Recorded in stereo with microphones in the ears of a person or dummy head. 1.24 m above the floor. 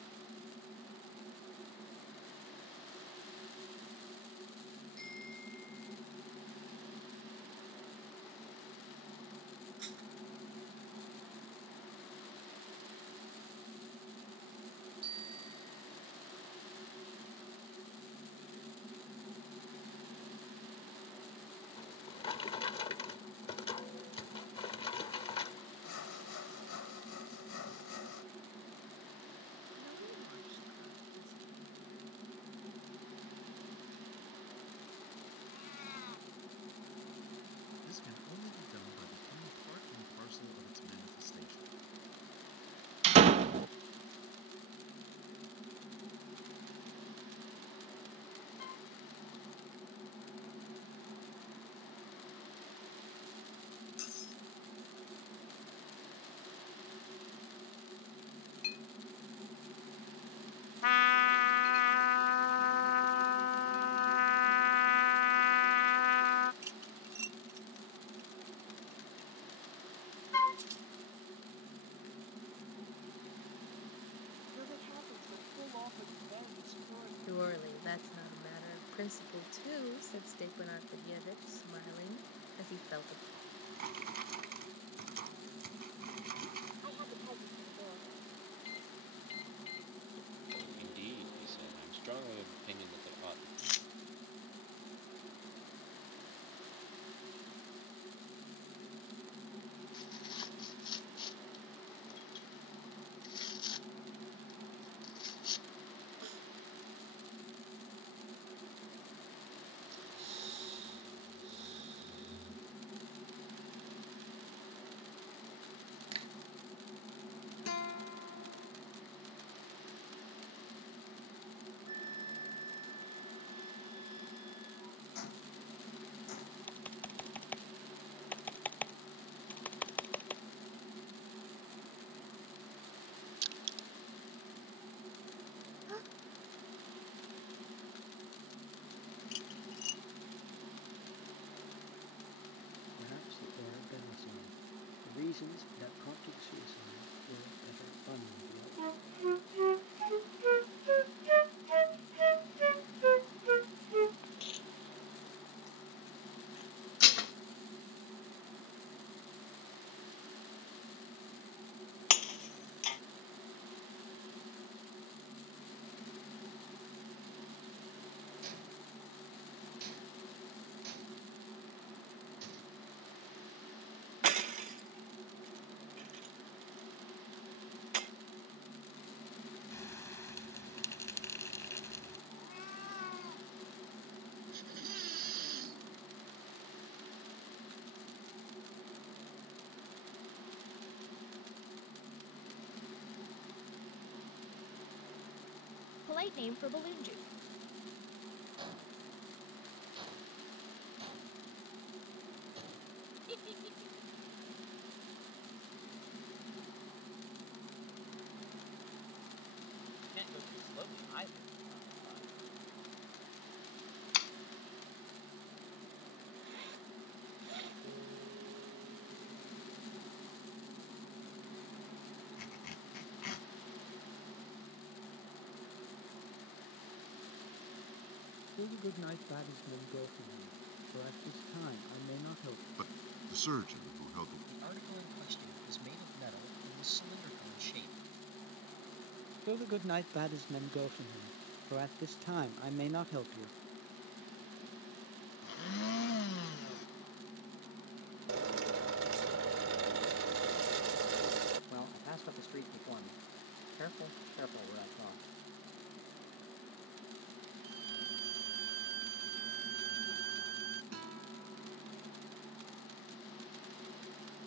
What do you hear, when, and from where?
5.0 s a bicycle bell: 5° left (ahead or behind); by 6.0 s 10° left (ahead or behind)
9.8 s dishes clattering: 65° right (ahead or behind)
15.0 s a bicycle bell: 30° right (ahead or behind)
21.8 s a drawer: 30° left (ahead or behind)
25.8 s sawing: 75° left (ahead or behind)
29.8 s a woman speaking: 85° right
35.5 s a cat meowing: 50° left (ahead or behind)
37.9 s a man speaking: 65° left (ahead or behind)
43.0 s a door slam: 30° right (ahead or behind)
48.6 s a flute: 50° left (ahead or behind)
54.0 s cutlery clinking: 85° left
58.6 s a clink: 45° left (ahead or behind)
60.8 s a trumpet: 50° left (ahead or behind)
66.6 s cutlery clinking: 15° right (ahead or behind)
70.3 s a flute: 20° left (ahead or behind)
74.5 s a woman speaking: 30° right (ahead or behind)
77.3 s a woman speaking: 65° left (ahead or behind)
83.3 s a drawer: 50° right (ahead or behind)
86.8 s a woman speaking: 30° right (ahead or behind)
88.7 s a microwave: 35° left (ahead or behind)
90.8 s a man speaking: 40° right (ahead or behind)
93.6 s keys jangling: 40° left (ahead or behind)
99.9 s tearing paper: 25° left (ahead or behind)
106.2 s a snare drum: 85° right
109.9 s breathing: 40° right (ahead or behind)
116.1 s a finger snap: 30° right (ahead or behind)
117.7 s a guitar: 80° left
121.9 s a flute: 85° right
125.2 s footsteps: 55° left (ahead or behind); by 126.6 s 40° left (ahead or behind)
126.7 s typing on a keyboard: 10° left (ahead or behind)
133.4 s crushing: 60° right (ahead or behind)
135.9 s a gasp: 10° right (ahead or behind)
139.3 s cutlery clinking: 70° left (ahead or behind)
143.0 s a man speaking: 60° left (ahead or behind)
148.8 s a flute: 35° right (ahead or behind)
154.2 s footsteps: 25° left (ahead or behind); by 156.7 s 35° left (ahead or behind)
157.0 s dishes clattering: 60° left (ahead or behind)
162.1 s breaking glass: 45° left (ahead or behind)
168.4 s footsteps: 45° right (ahead or behind); by 172.7 s 60° right (ahead or behind)
174.2 s breaking glass: 35° right (ahead or behind)
179.7 s a bell: 15° left (ahead or behind)
182.3 s a cat meowing: 50° left (ahead or behind)
184.5 s a scream: 50° right (ahead or behind)
196.1 s a woman speaking: 45° left (ahead or behind)
198.6 s footsteps: 25° right (ahead or behind)
203.3 s a giggle: 5° right (ahead or behind)
210.0 s a man speaking: 15° left (ahead or behind)
214.1 s breaking glass: 60° left (ahead or behind)
216.3 s a zipper: 55° right (ahead or behind)
217.8 s a piano: 70° right (ahead or behind)
222.4 s a zipper: 50° left (ahead or behind)
228.6 s a man speaking: 70° left (ahead or behind)
232.8 s a man speaking: 85° right
234.5 s a man speaking: 55° right (ahead or behind)
239.5 s a man speaking: 50° right (ahead or behind)
245.4 s a blender: 60° left (ahead or behind)
248.3 s a drill: 75° right (ahead or behind)
251.7 s a man speaking: 75° left (ahead or behind)
257.6 s a violin: 55° right (ahead or behind)
260.9 s a guitar: 85° right